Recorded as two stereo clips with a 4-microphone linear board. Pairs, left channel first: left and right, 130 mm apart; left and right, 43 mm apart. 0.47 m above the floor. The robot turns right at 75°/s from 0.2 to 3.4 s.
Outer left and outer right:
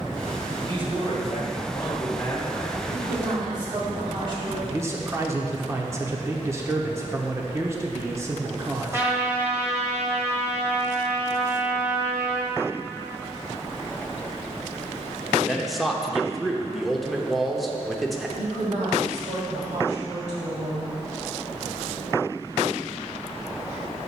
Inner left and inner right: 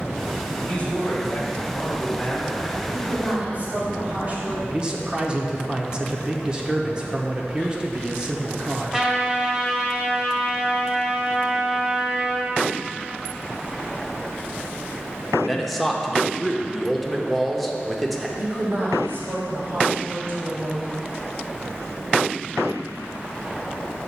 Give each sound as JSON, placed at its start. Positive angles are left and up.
{"t": 0.7, "sound": "a man speaking", "azimuth_deg": 30, "distance_m": 2.5}
{"t": 2.9, "sound": "a woman speaking", "azimuth_deg": -80, "distance_m": 2.5}
{"t": 4.7, "sound": "a man speaking", "side_deg": -25, "distance_m": 0.9}
{"t": 8.9, "sound": "a trumpet", "side_deg": -20, "distance_m": 2.0}
{"t": 15.4, "sound": "a man speaking", "side_deg": 0, "distance_m": 0.8}
{"t": 18.4, "sound": "a woman speaking", "side_deg": -70, "distance_m": 2.5}